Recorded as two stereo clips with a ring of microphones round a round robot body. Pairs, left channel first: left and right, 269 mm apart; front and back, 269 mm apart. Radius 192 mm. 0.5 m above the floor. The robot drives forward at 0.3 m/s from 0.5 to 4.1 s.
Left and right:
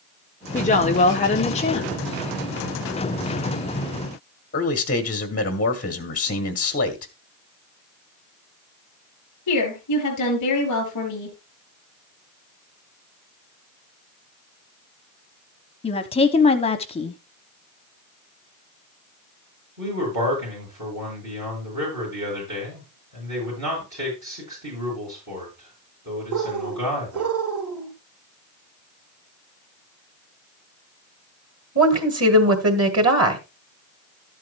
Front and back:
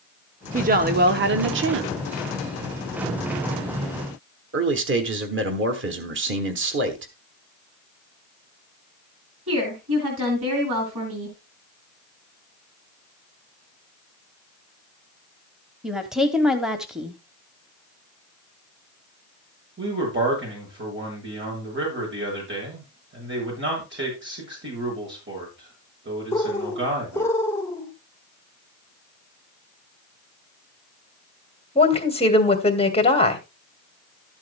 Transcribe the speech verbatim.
He jolly well hadn't a chance. Early stages of metamorphism are seen in slate. Here, you have done very well for me. You have taken my latchkey. We were bargaining for one beyond the river the other day, and they would not take sixty rubles for it, though it is a Nogai one. One can see them with the naked eye.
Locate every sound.
0.5 s a woman speaking: 135° left, 0.9 m; by 1.9 s 155° left, 1.2 m
4.5 s a man speaking: 145° left, 1.2 m
9.5 s a woman speaking: 125° left, 4 m
15.8 s a woman speaking: 95° left, 0.9 m
19.8 s a man speaking: 135° right, 6.5 m
26.3 s a bird: 80° right, 1.9 m
31.8 s a woman speaking: 70° right, 2 m